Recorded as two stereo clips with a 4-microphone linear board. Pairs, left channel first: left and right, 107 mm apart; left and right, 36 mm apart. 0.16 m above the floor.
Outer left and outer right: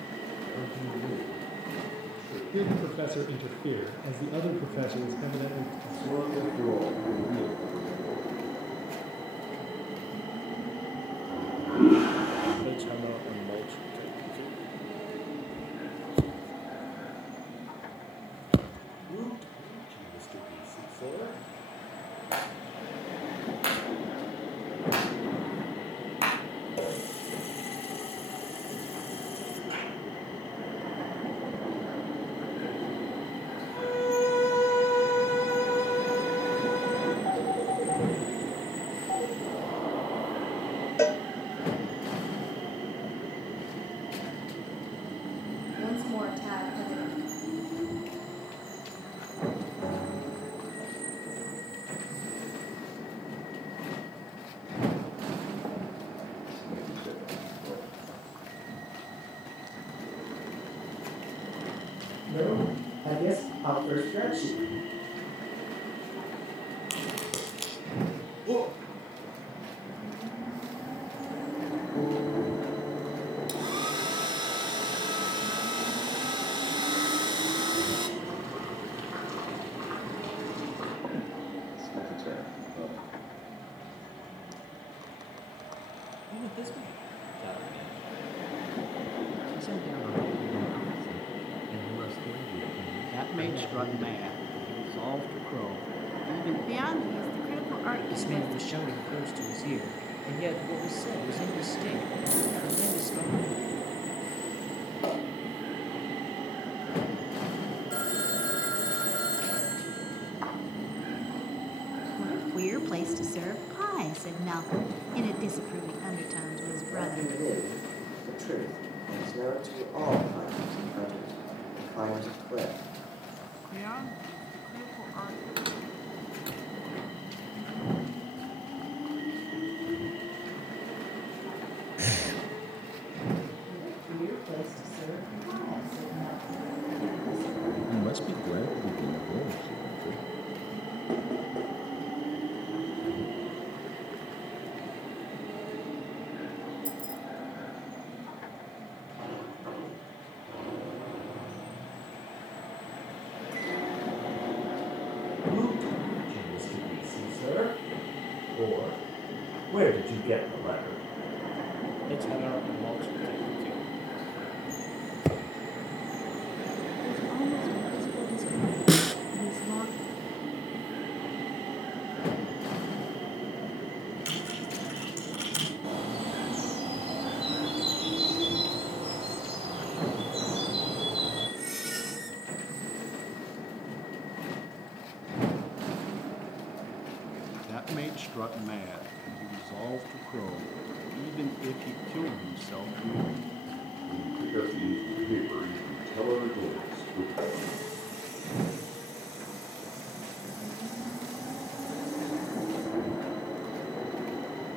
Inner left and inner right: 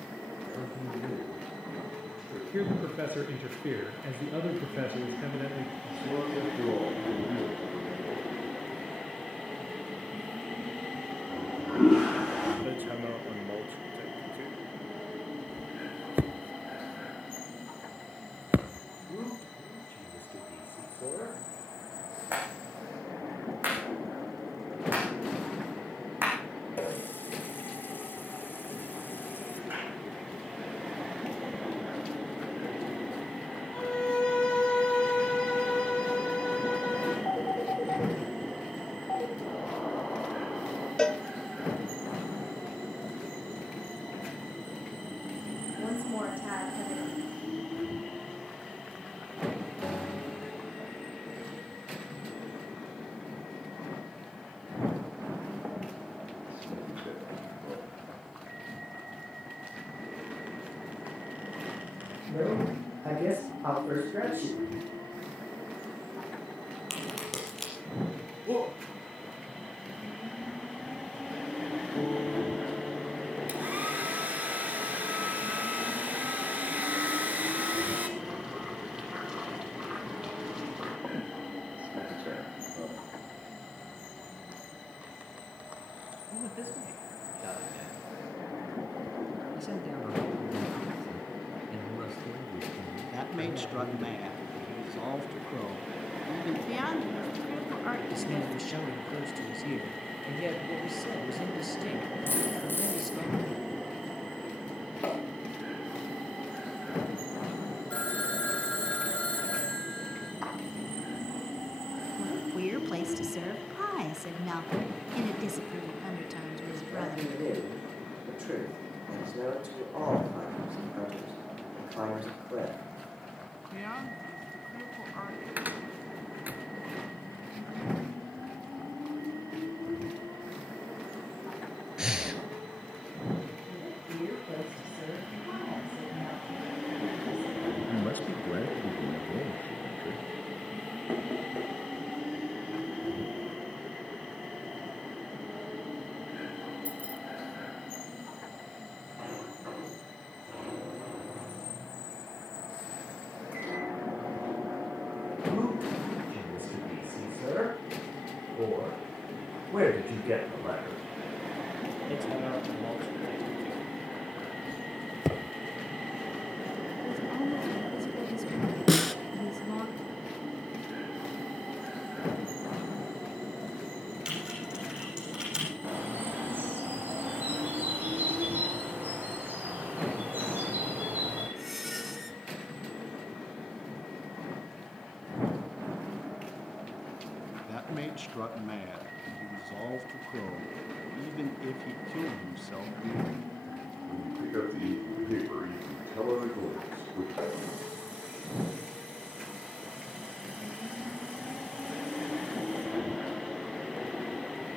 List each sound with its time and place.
0.4 s a man speaking: 10° right (ahead or behind), 5.5 m
2.5 s a man speaking: 60° right (ahead or behind), 2 m
5.8 s a man speaking: 25° right (ahead or behind), 4 m
11.3 s a toilet flushing: 15° right (ahead or behind), 9.5 m
12.7 s hammering: 60° right (ahead or behind), 0.7 m
19.1 s a man speaking: 65° left (ahead or behind), 4 m
22.3 s a clap: 70° right (ahead or behind), 6.5 m
26.8 s a running tap: 65° left (ahead or behind), 2.5 m
29.7 s a clap: 60° right (ahead or behind), 8 m
33.7 s a violin: 25° left (ahead or behind), 3 m
37.2 s a phone ringing: 70° left (ahead or behind), 3.5 m
39.4 s an explosion: 15° left (ahead or behind), 4.5 m
41.0 s a cowbell: 25° left (ahead or behind), 0.7 m
45.8 s a woman speaking: 50° right (ahead or behind), 6.5 m
49.8 s a bell: 55° left (ahead or behind), 1.6 m
55.6 s a squeak: 40° right (ahead or behind), 3.5 m
62.3 s a man speaking: 75° right (ahead or behind), 5.5 m
66.9 s a crack: 5° left (ahead or behind), 5 m
68.5 s a shout: 65° right (ahead or behind), 3.5 m
72.0 s a guitar: 35° left (ahead or behind), 2.5 m
73.5 s a hair dryer: 45° right (ahead or behind), 2 m
78.2 s boiling: 25° right (ahead or behind), 5.5 m
81.0 s a squeak: 40° right (ahead or behind), 2 m
86.3 s a man speaking: 65° right (ahead or behind), 3 m
89.5 s a man speaking: 5° left (ahead or behind), 1.6 m
93.1 s a man speaking: 15° right (ahead or behind), 1.2 m
96.7 s a woman speaking: centre (ahead or behind), 1.2 m
98.1 s a man speaking: centre (ahead or behind), 2.5 m
102.3 s a dropped coin: 65° left (ahead or behind), 5.5 m
105.0 s a pop: 40° left (ahead or behind), 6 m
107.9 s a phone ringing: 35° left (ahead or behind), 3.5 m
110.4 s a clap: 20° right (ahead or behind), 8 m
112.2 s a woman speaking: 10° right (ahead or behind), 1.4 m
116.9 s a man speaking: 40° right (ahead or behind), 9 m
123.7 s a woman speaking: 20° left (ahead or behind), 1.0 m
125.6 s a cupboard door: 55° right (ahead or behind), 1.1 m
132.0 s breathing: 20° right (ahead or behind), 1.3 m
133.7 s a woman speaking: 30° right (ahead or behind), 6.5 m
137.9 s a man speaking: 55° left (ahead or behind), 1.7 m
141.1 s knocking: 40° right (ahead or behind), 7 m
146.8 s keys jangling: 55° right (ahead or behind), 1.5 m
149.2 s a sliding door: 50° right (ahead or behind), 8 m
153.5 s a microwave: 45° right (ahead or behind), 8.5 m
155.5 s a man speaking: 60° right (ahead or behind), 8.5 m
162.1 s hammering: centre (ahead or behind), 2.5 m
167.0 s a woman speaking: 5° left (ahead or behind), 1.9 m
168.9 s a snare drum: centre (ahead or behind), 0.8 m
174.2 s typing on a keyboard: 25° right (ahead or behind), 7.5 m
175.8 s a bird: 65° right (ahead or behind), 5.5 m
181.6 s a squeak: centre (ahead or behind), 1.0 m
187.7 s a man speaking: centre (ahead or behind), 1.0 m
194.1 s a man speaking: 75° right (ahead or behind), 7 m
197.4 s a running tap: 30° right (ahead or behind), 8.5 m